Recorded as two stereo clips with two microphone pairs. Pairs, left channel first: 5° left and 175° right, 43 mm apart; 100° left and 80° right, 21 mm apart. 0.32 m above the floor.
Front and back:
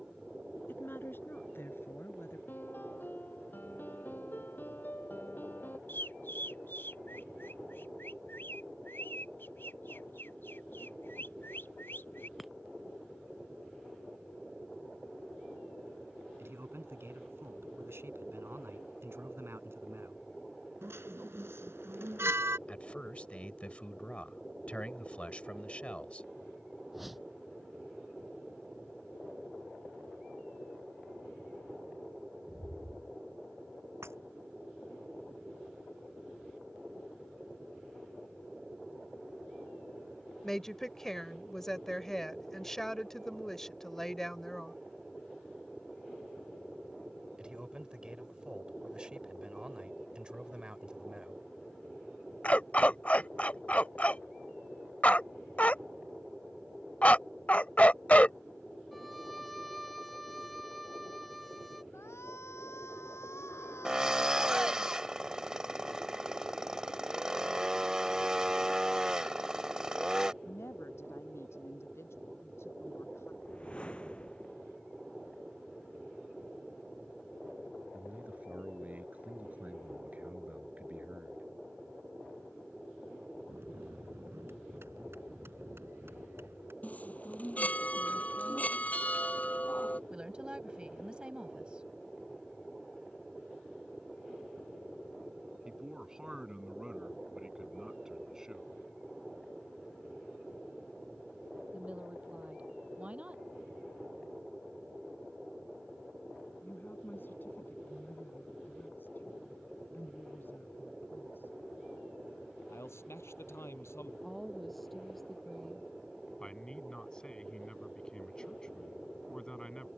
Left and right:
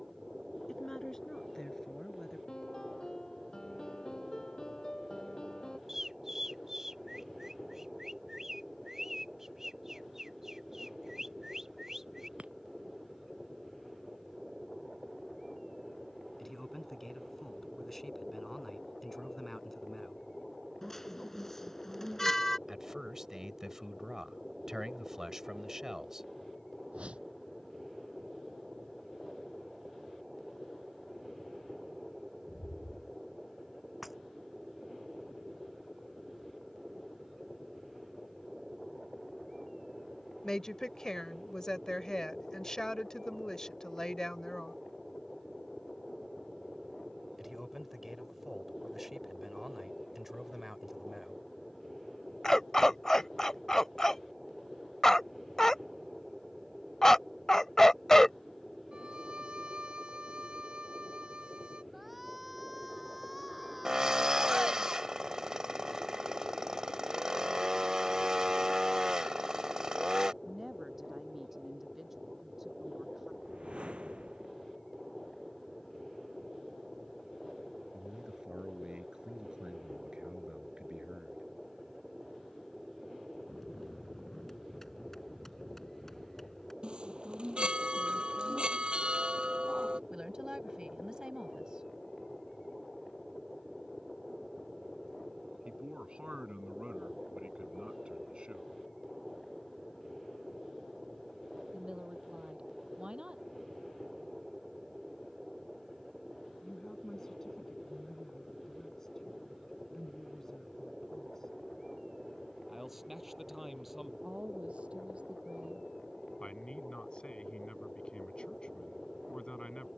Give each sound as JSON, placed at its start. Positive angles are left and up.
{"t": 0.7, "sound": "a woman speaking", "azimuth_deg": 40}
{"t": 2.5, "sound": "a piano", "azimuth_deg": 45}
{"t": 5.9, "sound": "a bird", "azimuth_deg": -15}
{"t": 12.4, "sound": "breaking glass", "azimuth_deg": -90}
{"t": 16.4, "sound": "a man speaking", "azimuth_deg": 175}
{"t": 20.8, "sound": "a chime", "azimuth_deg": 170}
{"t": 22.7, "sound": "a man speaking", "azimuth_deg": -30}
{"t": 26.9, "sound": "a whoosh", "azimuth_deg": -90}
{"t": 32.5, "sound": "footsteps", "azimuth_deg": 95}
{"t": 34.0, "sound": "breaking glass", "azimuth_deg": -165}
{"t": 40.4, "sound": "a woman speaking", "azimuth_deg": 70}
{"t": 47.4, "sound": "a man speaking", "azimuth_deg": -135}
{"t": 52.4, "sound": "a dog barking", "azimuth_deg": 40}
{"t": 58.9, "sound": "a violin", "azimuth_deg": -80}
{"t": 61.9, "sound": "a shout", "azimuth_deg": 5}
{"t": 63.9, "sound": "a drill", "azimuth_deg": -105}
{"t": 70.4, "sound": "a woman speaking", "azimuth_deg": -10}
{"t": 73.4, "sound": "a whoosh", "azimuth_deg": -60}
{"t": 77.9, "sound": "a man speaking", "azimuth_deg": -120}
{"t": 83.5, "sound": "a bell", "azimuth_deg": 170}
{"t": 86.8, "sound": "a chime", "azimuth_deg": -50}
{"t": 90.1, "sound": "a woman speaking", "azimuth_deg": -110}
{"t": 95.7, "sound": "a man speaking", "azimuth_deg": -100}
{"t": 101.7, "sound": "a woman speaking", "azimuth_deg": -115}
{"t": 106.6, "sound": "a woman speaking", "azimuth_deg": 35}
{"t": 112.7, "sound": "a man speaking", "azimuth_deg": -5}
{"t": 114.2, "sound": "a woman speaking", "azimuth_deg": -85}
{"t": 116.4, "sound": "a man speaking", "azimuth_deg": 75}